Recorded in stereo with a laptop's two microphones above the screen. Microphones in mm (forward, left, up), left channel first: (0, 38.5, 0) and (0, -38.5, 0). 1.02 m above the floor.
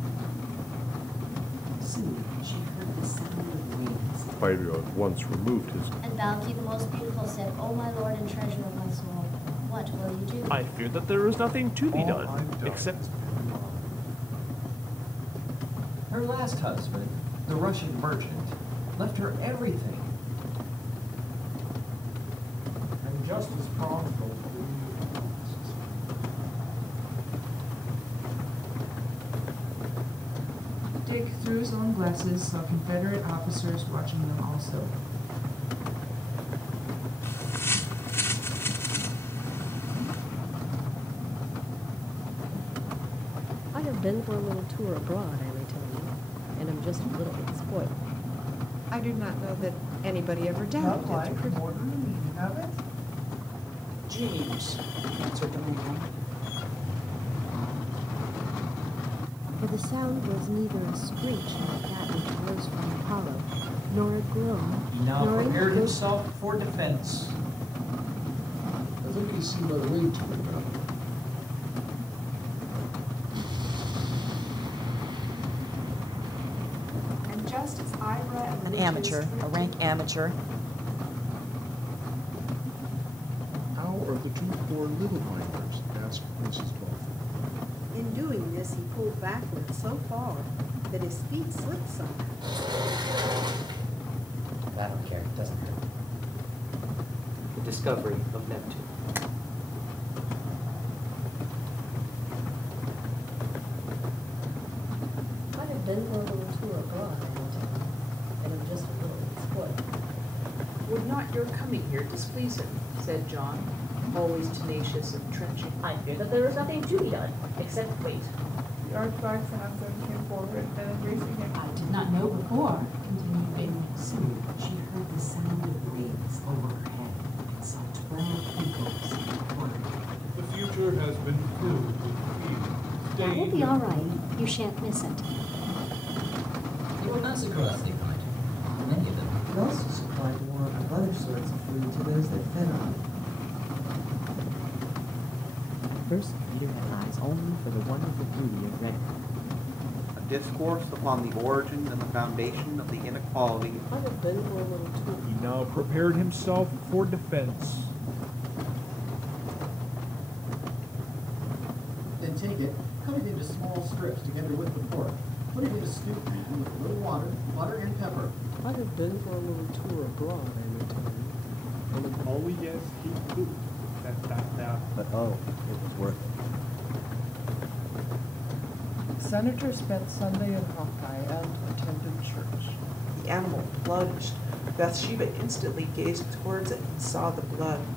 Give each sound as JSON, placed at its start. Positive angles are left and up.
{"t": 1.8, "sound": "a woman speaking", "side_deg": -60, "distance_m": 8.0}
{"t": 4.4, "sound": "a man speaking", "side_deg": 30, "distance_m": 1.5}
{"t": 6.0, "sound": "a woman speaking", "side_deg": 5, "distance_m": 6.5}
{"t": 10.5, "sound": "a woman speaking", "side_deg": -25, "distance_m": 1.4}
{"t": 11.9, "sound": "a man speaking", "side_deg": -45, "distance_m": 6.0}
{"t": 16.1, "sound": "a man speaking", "side_deg": -55, "distance_m": 7.5}
{"t": 23.0, "sound": "a man speaking", "side_deg": -50, "distance_m": 7.0}
{"t": 24.4, "sound": "a man speaking", "side_deg": -10, "distance_m": 7.0}
{"t": 31.1, "sound": "a woman speaking", "side_deg": -70, "distance_m": 8.0}
{"t": 37.2, "sound": "a bird", "side_deg": 30, "distance_m": 1.8}
{"t": 43.7, "sound": "a woman speaking", "side_deg": -5, "distance_m": 0.8}
{"t": 48.9, "sound": "a woman speaking", "side_deg": -10, "distance_m": 1.6}
{"t": 50.8, "sound": "a woman speaking", "side_deg": 5, "distance_m": 6.0}
{"t": 54.1, "sound": "a woman speaking", "side_deg": -55, "distance_m": 3.0}
{"t": 59.6, "sound": "a woman speaking", "side_deg": -60, "distance_m": 1.0}
{"t": 64.9, "sound": "a man speaking", "side_deg": -50, "distance_m": 6.5}
{"t": 69.0, "sound": "a man speaking", "side_deg": -65, "distance_m": 5.5}
{"t": 73.3, "sound": "an explosion", "side_deg": -80, "distance_m": 4.0}
{"t": 77.3, "sound": "a woman speaking", "side_deg": -5, "distance_m": 7.5}
{"t": 78.7, "sound": "a man speaking", "side_deg": -50, "distance_m": 1.0}
{"t": 83.8, "sound": "a man speaking", "side_deg": -60, "distance_m": 1.6}
{"t": 87.9, "sound": "a woman speaking", "side_deg": -40, "distance_m": 2.5}
{"t": 92.4, "sound": "a sliding door", "side_deg": -75, "distance_m": 3.0}
{"t": 94.7, "sound": "a man speaking", "side_deg": -80, "distance_m": 5.0}
{"t": 97.6, "sound": "a man speaking", "side_deg": -25, "distance_m": 3.0}
{"t": 99.2, "sound": "tapping", "side_deg": -30, "distance_m": 1.2}
{"t": 105.6, "sound": "a woman speaking", "side_deg": -85, "distance_m": 6.0}
{"t": 110.9, "sound": "a woman speaking", "side_deg": -35, "distance_m": 4.0}
{"t": 115.8, "sound": "a woman speaking", "side_deg": -35, "distance_m": 4.5}
{"t": 118.8, "sound": "a woman speaking", "side_deg": -25, "distance_m": 4.5}
{"t": 121.6, "sound": "a woman speaking", "side_deg": -65, "distance_m": 8.0}
{"t": 124.0, "sound": "a woman speaking", "side_deg": -50, "distance_m": 8.0}
{"t": 130.3, "sound": "a man speaking", "side_deg": -70, "distance_m": 5.0}
{"t": 133.2, "sound": "a woman speaking", "side_deg": 10, "distance_m": 3.5}
{"t": 137.0, "sound": "a man speaking", "side_deg": -70, "distance_m": 9.5}
{"t": 139.5, "sound": "a woman speaking", "side_deg": -40, "distance_m": 6.0}
{"t": 145.9, "sound": "a man speaking", "side_deg": 65, "distance_m": 0.8}
{"t": 150.2, "sound": "a man speaking", "side_deg": -30, "distance_m": 3.5}
{"t": 153.9, "sound": "a woman speaking", "side_deg": 75, "distance_m": 3.0}
{"t": 155.3, "sound": "a man speaking", "side_deg": -30, "distance_m": 1.0}
{"t": 162.2, "sound": "a man speaking", "side_deg": -65, "distance_m": 8.5}
{"t": 168.6, "sound": "a woman speaking", "side_deg": 75, "distance_m": 1.5}
{"t": 172.2, "sound": "a man speaking", "side_deg": -10, "distance_m": 2.5}
{"t": 175.0, "sound": "a man speaking", "side_deg": 50, "distance_m": 1.5}
{"t": 179.2, "sound": "a woman speaking", "side_deg": 30, "distance_m": 2.0}
{"t": 183.2, "sound": "a woman speaking", "side_deg": -40, "distance_m": 3.5}